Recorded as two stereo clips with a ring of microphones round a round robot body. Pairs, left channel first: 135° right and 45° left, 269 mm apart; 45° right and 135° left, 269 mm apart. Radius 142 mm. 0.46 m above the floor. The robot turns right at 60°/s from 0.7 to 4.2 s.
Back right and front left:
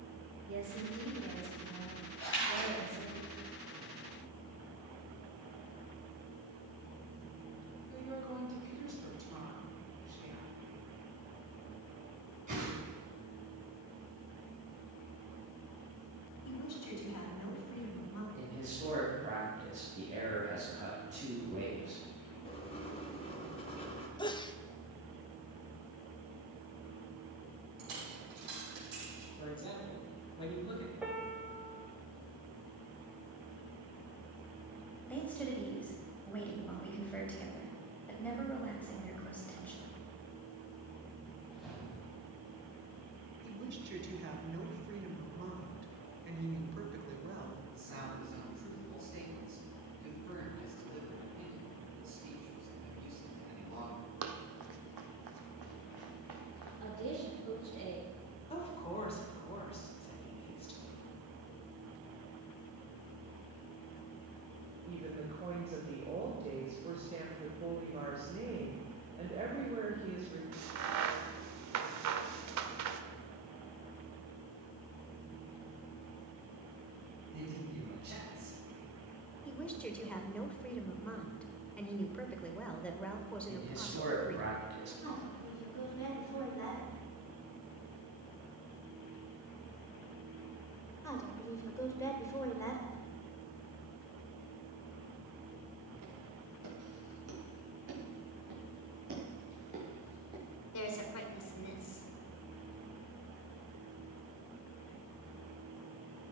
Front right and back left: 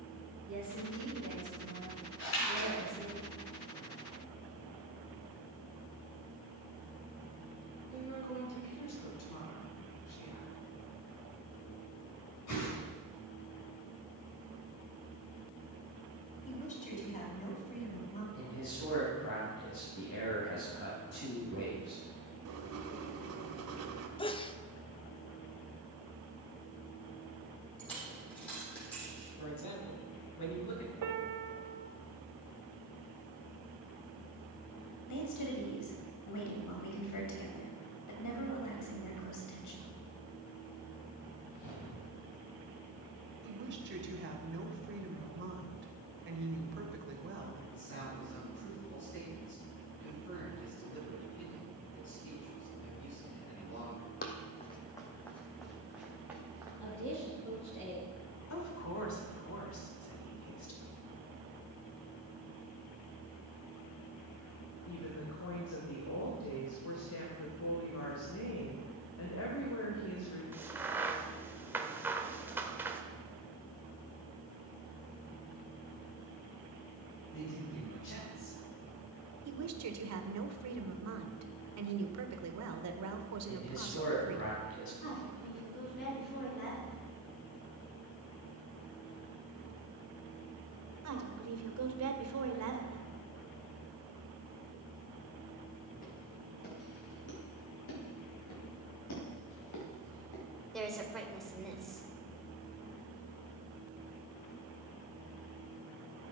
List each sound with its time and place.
0.5 s a woman speaking: 90° left, 7 m; by 3.2 s 120° right, 7 m
2.2 s a splash: 95° right, 4.5 m; by 2.7 s 65° right, 4.5 m
7.9 s a woman speaking: 30° right, 5 m
12.5 s a whoosh: 15° right, 5.5 m
16.4 s a woman speaking: 110° right, 2.5 m
18.4 s a man speaking: 20° right, 3 m
22.4 s writing: 155° left, 1.7 m
24.2 s a sneeze: 85° right, 0.8 m
27.8 s a dropped coin: 40° left, 6.5 m
29.4 s a man speaking: 65° right, 3.5 m
31.0 s a piano: 130° left, 1.5 m
35.1 s a woman speaking: 50° right, 2.5 m
41.5 s a whoosh: 45° right, 4 m
43.4 s a woman speaking: 90° left, 2.5 m
47.7 s a man speaking: straight ahead, 4.5 m
54.2 s running footsteps: 15° left, 1.4 m; by 56.7 s 55° left, 3 m
56.8 s a woman speaking: 25° left, 6 m
58.5 s a woman speaking: 70° right, 2.5 m
64.8 s a woman speaking: 20° right, 1.9 m
70.5 s a crack: 55° left, 1.0 m
77.3 s a man speaking: 5° right, 2.5 m
79.5 s a woman speaking: 140° left, 1.3 m
83.5 s a man speaking: 5° right, 3 m
85.0 s a woman speaking: 60° right, 6 m
91.0 s a woman speaking: 150° left, 2 m
95.9 s footsteps: 15° left, 6 m; by 100.4 s 30° right, 5 m
100.7 s a woman speaking: 135° right, 2 m